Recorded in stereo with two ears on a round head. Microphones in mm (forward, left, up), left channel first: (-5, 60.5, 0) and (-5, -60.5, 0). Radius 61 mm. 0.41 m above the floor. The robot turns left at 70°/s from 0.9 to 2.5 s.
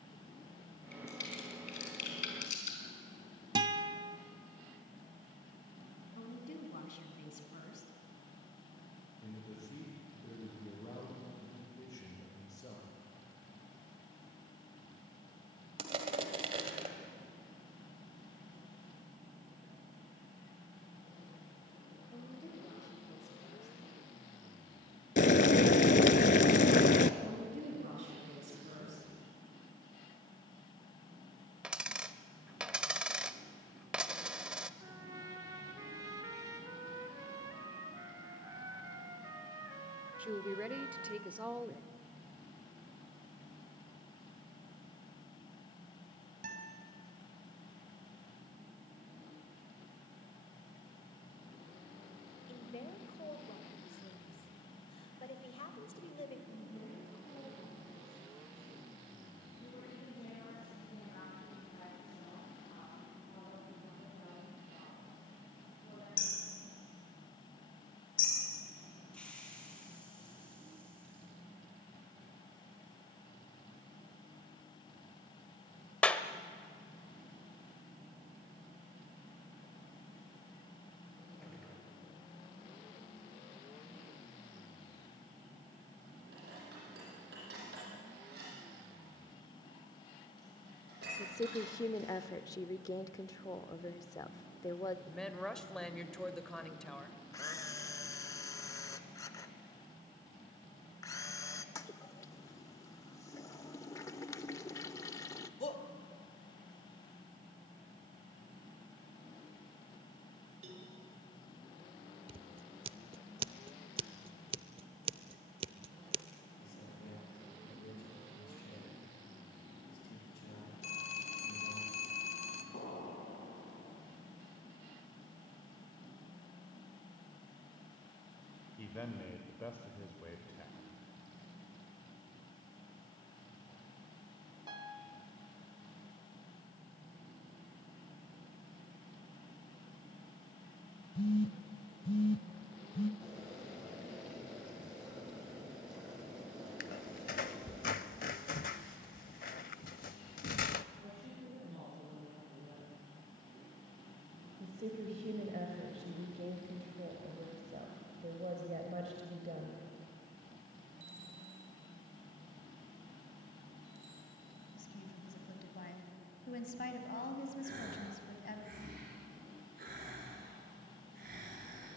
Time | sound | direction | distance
0.9 | a crack | 10° left (ahead or behind) | 4 m
3.5 | a guitar | 30° right (ahead or behind) | 0.9 m
6.2 | a woman speaking | 60° left (ahead or behind) | 3.5 m
9.2 | a man speaking | 30° left (ahead or behind) | 8 m
15.8 | crushing | 40° right (ahead or behind) | 2 m
22.1 | a woman speaking | 25° left (ahead or behind) | 7 m
25.2 | boiling | 60° left (ahead or behind) | 0.8 m
27.2 | a woman speaking | 55° right (ahead or behind) | 6 m
31.6 | a dropped coin | 5° right (ahead or behind) | 0.8 m
34.8 | a trumpet | 25° right (ahead or behind) | 2 m
40.2 | a woman speaking | 10° right (ahead or behind) | 0.8 m
46.4 | a guitar | 70° right (ahead or behind) | 2.5 m
52.5 | a woman speaking | 40° left (ahead or behind) | 2 m
56.5 | a woman speaking | 30° left (ahead or behind) | 3.5 m
59.6 | a woman speaking | 40° left (ahead or behind) | 6 m
66.2 | hammering | 70° left (ahead or behind) | 4.5 m
69.1 | a hiss | 10° left (ahead or behind) | 4 m
76.0 | a clap | 10° left (ahead or behind) | 1.0 m
81.4 | a gunshot | centre (ahead or behind) | 5.5 m
86.3 | dishes clattering | 85° right | 8.5 m
91.2 | a woman speaking | 25° left (ahead or behind) | 0.8 m
95.1 | a woman speaking | 5° left (ahead or behind) | 1.7 m
97.3 | a camera shutter | 25° left (ahead or behind) | 1.2 m
101.8 | a toilet flushing | 25° left (ahead or behind) | 0.8 m
105.6 | a shout | 45° left (ahead or behind) | 2.5 m
110.6 | a cowbell | 55° right (ahead or behind) | 5 m
112.3 | scissors | 40° right (ahead or behind) | 0.5 m
116.6 | a man speaking | 80° left | 8 m
120.8 | a phone ringing | 50° left (ahead or behind) | 1.6 m
122.7 | an explosion | 70° left (ahead or behind) | 7 m
128.8 | a man speaking | 15° left (ahead or behind) | 1.5 m
134.7 | a piano | 35° right (ahead or behind) | 2 m
141.2 | a phone buzzing | 40° left (ahead or behind) | 0.9 m
143.2 | boiling | 10° right (ahead or behind) | 8.5 m
146.8 | a squeak | 70° left (ahead or behind) | 0.7 m
151.0 | a woman speaking | 50° right (ahead or behind) | 5 m
154.6 | a woman speaking | 55° right (ahead or behind) | 2.5 m
161.0 | a bell | 55° right (ahead or behind) | 6.5 m
164.7 | a woman speaking | 70° left (ahead or behind) | 3 m
167.6 | a gasp | 75° right (ahead or behind) | 5 m